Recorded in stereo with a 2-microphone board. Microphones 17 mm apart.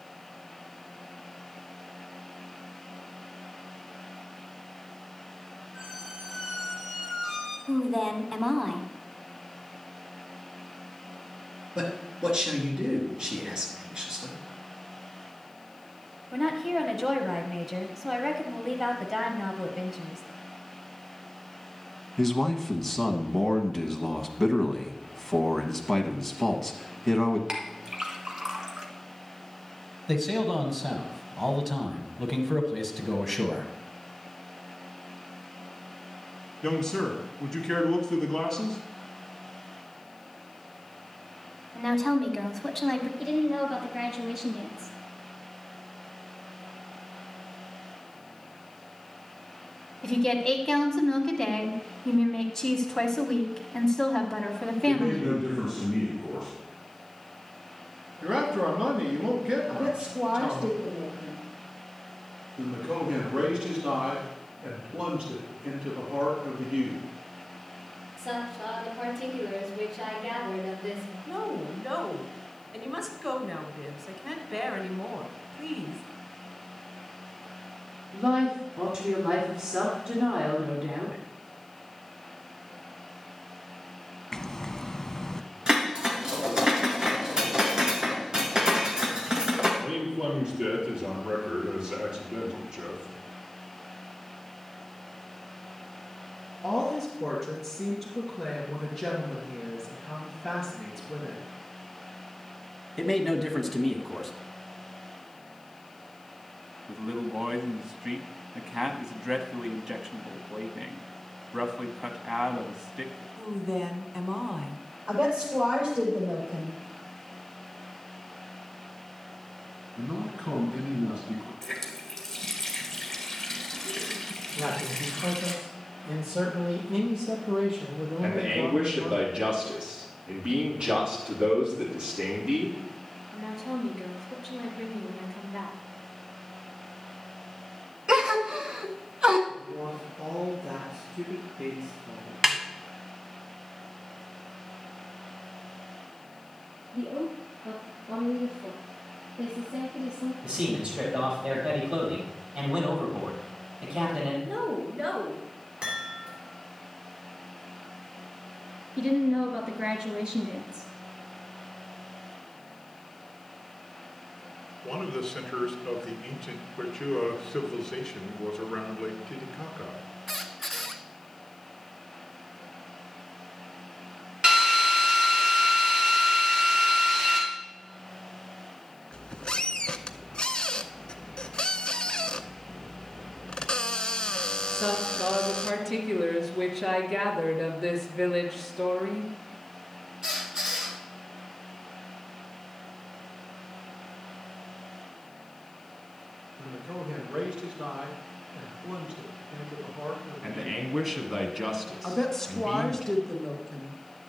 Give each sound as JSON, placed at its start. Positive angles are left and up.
{"t": 5.7, "sound": "a squeak", "side_deg": -45, "distance_m": 4.5}
{"t": 7.7, "sound": "a woman speaking", "side_deg": -10, "distance_m": 1.0}
{"t": 11.8, "sound": "a man speaking", "side_deg": -55, "distance_m": 3.0}
{"t": 16.3, "sound": "a woman speaking", "side_deg": -15, "distance_m": 1.2}
{"t": 22.2, "sound": "a man speaking", "side_deg": 10, "distance_m": 1.2}
{"t": 27.5, "sound": "a clink", "side_deg": -45, "distance_m": 1.4}
{"t": 30.1, "sound": "a man speaking", "side_deg": 0, "distance_m": 1.4}
{"t": 36.6, "sound": "a man speaking", "side_deg": 15, "distance_m": 1.6}
{"t": 41.8, "sound": "a woman speaking", "side_deg": 10, "distance_m": 1.0}
{"t": 43.2, "sound": "a woman speaking", "side_deg": -20, "distance_m": 3.0}
{"t": 50.0, "sound": "a woman speaking", "side_deg": 20, "distance_m": 1.0}
{"t": 54.9, "sound": "a man speaking", "side_deg": -20, "distance_m": 4.0}
{"t": 58.2, "sound": "a man speaking", "side_deg": -50, "distance_m": 3.0}
{"t": 59.7, "sound": "a woman speaking", "side_deg": -75, "distance_m": 6.0}
{"t": 62.6, "sound": "a man speaking", "side_deg": -60, "distance_m": 4.0}
{"t": 68.2, "sound": "a woman speaking", "side_deg": -10, "distance_m": 5.0}
{"t": 71.2, "sound": "a woman speaking", "side_deg": -5, "distance_m": 1.2}
{"t": 78.1, "sound": "a woman speaking", "side_deg": -50, "distance_m": 2.0}
{"t": 84.3, "sound": "breathing", "side_deg": 35, "distance_m": 0.6}
{"t": 85.7, "sound": "dishes clattering", "side_deg": -45, "distance_m": 1.9}
{"t": 89.8, "sound": "a man speaking", "side_deg": -65, "distance_m": 5.0}
{"t": 96.6, "sound": "a woman speaking", "side_deg": -10, "distance_m": 2.5}
{"t": 103.0, "sound": "a man speaking", "side_deg": 5, "distance_m": 1.5}
{"t": 106.9, "sound": "a man speaking", "side_deg": -30, "distance_m": 1.1}
{"t": 113.4, "sound": "a woman speaking", "side_deg": -15, "distance_m": 1.1}
{"t": 115.1, "sound": "a woman speaking", "side_deg": -75, "distance_m": 5.0}
{"t": 120.0, "sound": "a man speaking", "side_deg": -70, "distance_m": 5.5}
{"t": 121.6, "sound": "a running tap", "side_deg": 25, "distance_m": 2.0}
{"t": 124.5, "sound": "a man speaking", "side_deg": -30, "distance_m": 6.5}
{"t": 128.2, "sound": "a man speaking", "side_deg": -65, "distance_m": 5.0}
{"t": 133.3, "sound": "a woman speaking", "side_deg": -10, "distance_m": 3.5}
{"t": 138.1, "sound": "a gasp", "side_deg": -55, "distance_m": 1.1}
{"t": 139.5, "sound": "a man speaking", "side_deg": -25, "distance_m": 4.5}
{"t": 142.4, "sound": "a snare drum", "side_deg": -15, "distance_m": 1.0}
{"t": 146.9, "sound": "a woman speaking", "side_deg": -70, "distance_m": 4.5}
{"t": 150.4, "sound": "a man speaking", "side_deg": -80, "distance_m": 6.0}
{"t": 154.4, "sound": "a woman speaking", "side_deg": -40, "distance_m": 3.0}
{"t": 155.8, "sound": "a chime", "side_deg": -60, "distance_m": 3.0}
{"t": 159.0, "sound": "a woman speaking", "side_deg": -55, "distance_m": 2.5}
{"t": 164.8, "sound": "a man speaking", "side_deg": 20, "distance_m": 2.0}
{"t": 170.3, "sound": "a squeak", "side_deg": 0, "distance_m": 0.9}
{"t": 174.4, "sound": "a drill", "side_deg": -45, "distance_m": 3.0}
{"t": 179.1, "sound": "a squeak", "side_deg": 70, "distance_m": 0.6}
{"t": 184.7, "sound": "a woman speaking", "side_deg": -5, "distance_m": 2.5}
{"t": 190.2, "sound": "a squeak", "side_deg": -40, "distance_m": 4.0}
{"t": 196.6, "sound": "a man speaking", "side_deg": -75, "distance_m": 5.5}
{"t": 200.4, "sound": "a man speaking", "side_deg": -15, "distance_m": 1.6}
{"t": 202.0, "sound": "a woman speaking", "side_deg": 25, "distance_m": 1.4}